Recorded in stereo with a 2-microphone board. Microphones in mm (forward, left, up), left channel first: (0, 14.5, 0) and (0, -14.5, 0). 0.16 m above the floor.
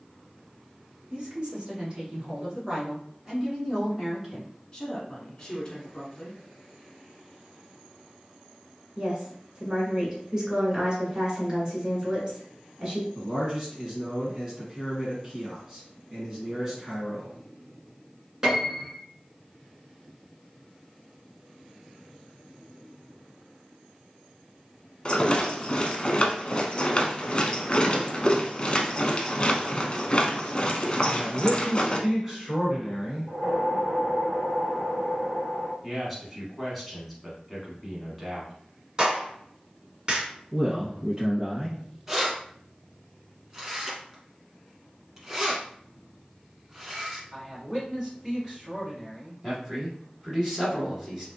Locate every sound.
1.1 s a woman speaking: 35° right (ahead or behind), 1.6 m; by 4.5 s 15° right (ahead or behind), 2 m
4.7 s a woman speaking: 30° left (ahead or behind), 1.4 m
9.0 s a woman speaking: 30° right (ahead or behind), 1.5 m
13.2 s a man speaking: 15° right (ahead or behind), 1.1 m
18.4 s a piano: 25° right (ahead or behind), 1.3 m
25.1 s a rattle: 35° left (ahead or behind), 0.6 m
31.0 s a man speaking: 15° right (ahead or behind), 1.1 m
33.3 s a whoosh: 55° right (ahead or behind), 1.2 m
35.8 s a man speaking: centre (ahead or behind), 1.1 m
39.0 s a clap: 30° right (ahead or behind), 1.3 m
40.5 s a man speaking: 20° right (ahead or behind), 1.2 m
42.1 s keys jangling: 15° right (ahead or behind), 1.3 m
47.3 s a man speaking: 20° right (ahead or behind), 1.5 m
49.4 s a man speaking: 15° right (ahead or behind), 1.3 m